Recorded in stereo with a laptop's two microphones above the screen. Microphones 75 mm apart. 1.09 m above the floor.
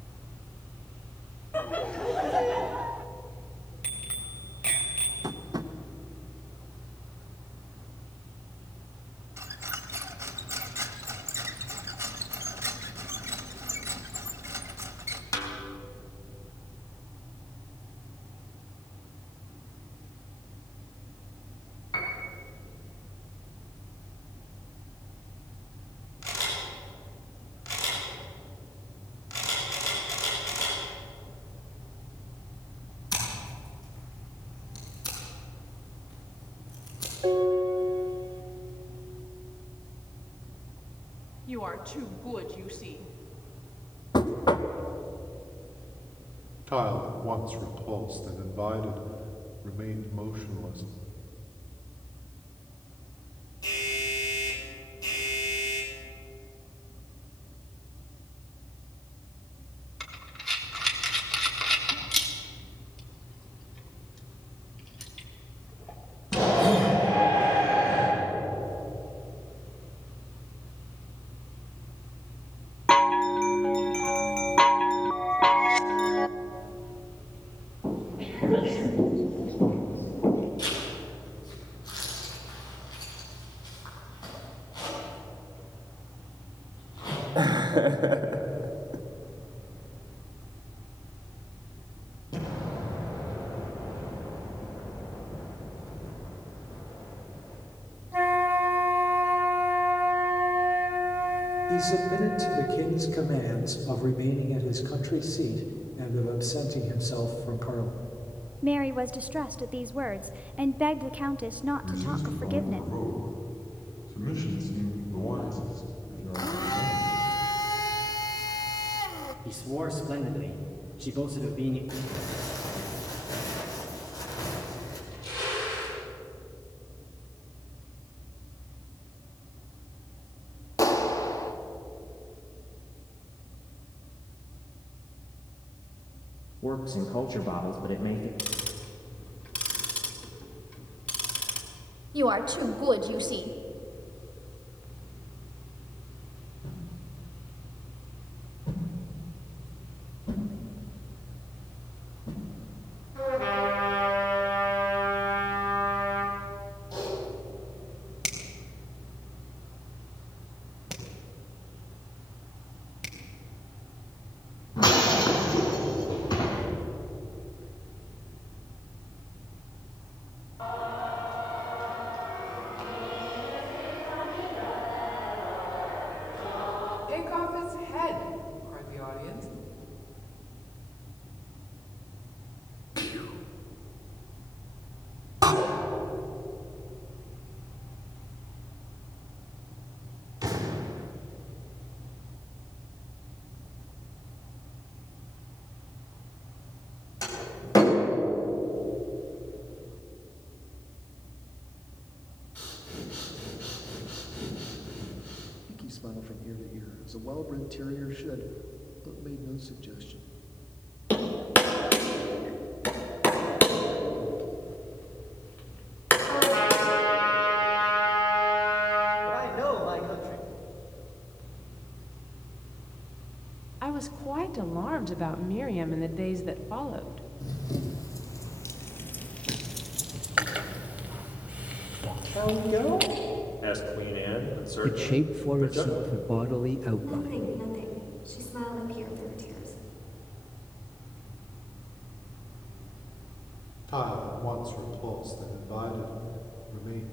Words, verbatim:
You are too good, you see. Kyle, at once repulsed and invited, remained motionless. He submitted to the king's commands of remaining at his country seat and of absenting himself from Parliament. Mary was distressed at these words and begged the Countess not to talk of forgiveness. Submission seemed the wisest, if not the He swore splendidly. She boasted of being... works in culture bottles, but it may fit. You are too good, you see. Smiled from ear to ear, as a well-bred terrier should, but made no suggestion. I know my country. I was quite alarmed about Miriam in the days that followed. Shall we go? Asked Queen Anne, uncertain. It shaped for itself a bodily outline. Nothing, nothing. She smiled and peered through her tears. Kyle, at once repulsed and invited, remained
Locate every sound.
1.5 s laughter: 30° left (ahead or behind), 0.6 m; by 3.0 s 20° right (ahead or behind), 0.9 m
3.8 s a bicycle bell: 15° left (ahead or behind), 4 m
5.2 s tapping: 60° right (ahead or behind), 1.1 m
9.4 s a squeak: 35° right (ahead or behind), 1.1 m
15.3 s a snare drum: 45° left (ahead or behind), 3 m
21.9 s a piano: 70° left (ahead or behind), 4 m
26.2 s a camera shutter: 45° left (ahead or behind), 6.5 m
33.1 s scissors: 65° left (ahead or behind), 7 m
37.2 s a piano: 75° right (ahead or behind), 1.7 m
41.5 s a woman speaking: 15° left (ahead or behind), 2.5 m
44.1 s knocking: 75° left (ahead or behind), 0.9 m
46.7 s a man speaking: 20° right (ahead or behind), 3 m
53.6 s an alarm: 60° left (ahead or behind), 4.5 m
60.0 s breathing: centre (ahead or behind), 3.5 m
66.3 s a shout: 60° left (ahead or behind), 9.5 m
72.9 s a chime: 10° left (ahead or behind), 0.7 m
77.8 s footsteps: 20° right (ahead or behind), 1.6 m; by 80.5 s 35° left (ahead or behind), 2.0 m
80.6 s a zipper: 65° left (ahead or behind), 9 m
87.3 s laughter: 75° right (ahead or behind), 1.5 m
92.3 s an explosion: 60° left (ahead or behind), 7 m
98.1 s a flute: 25° right (ahead or behind), 1.5 m
101.7 s a man speaking: 45° left (ahead or behind), 3 m
108.6 s a woman speaking: 15° right (ahead or behind), 0.6 m
111.8 s a man speaking: 55° left (ahead or behind), 5.5 m
116.3 s a blender: 55° left (ahead or behind), 1.0 m
119.5 s a man speaking: centre (ahead or behind), 3 m
121.9 s crumpling: 50° left (ahead or behind), 5 m
125.1 s crushing: 55° left (ahead or behind), 9 m
130.8 s a clap: 50° left (ahead or behind), 1.1 m
136.6 s a man speaking: 70° left (ahead or behind), 1.3 m
138.4 s ticking: 20° left (ahead or behind), 1.6 m
142.1 s a woman speaking: 70° right (ahead or behind), 1.4 m
146.6 s a whoosh: 75° left (ahead or behind), 3 m
153.2 s a trumpet: 60° left (ahead or behind), 8 m
156.9 s typing on a keyboard: 70° left (ahead or behind), 8.5 m
158.2 s a finger snap: 5° right (ahead or behind), 4 m
164.8 s breaking glass: 70° left (ahead or behind), 4.5 m
170.6 s singing: 70° left (ahead or behind), 6.5 m
177.1 s a woman speaking: 35° left (ahead or behind), 5 m
183.0 s whispering: 60° left (ahead or behind), 1.7 m
185.4 s a door slam: 55° right (ahead or behind), 4 m
190.4 s an explosion: 55° right (ahead or behind), 2.5 m
197.2 s a door slam: 50° left (ahead or behind), 5.5 m
202.6 s breathing: 25° left (ahead or behind), 3 m
205.7 s a man speaking: 10° left (ahead or behind), 1.5 m
211.1 s hammering: 25° left (ahead or behind), 3.5 m
216.3 s a trumpet: 65° left (ahead or behind), 8 m
219.2 s a man speaking: 30° left (ahead or behind), 4.5 m
223.8 s a woman speaking: 10° left (ahead or behind), 0.8 m
227.4 s running footsteps: 55° left (ahead or behind), 2 m; by 231.3 s 30° right (ahead or behind), 2 m
230.4 s chewing: 20° right (ahead or behind), 1.7 m
232.2 s a man speaking: 65° left (ahead or behind), 2 m
234.8 s a man speaking: 5° right (ahead or behind), 0.5 m
237.0 s a woman speaking: 25° left (ahead or behind), 4 m
243.9 s a man speaking: 80° left, 3.5 m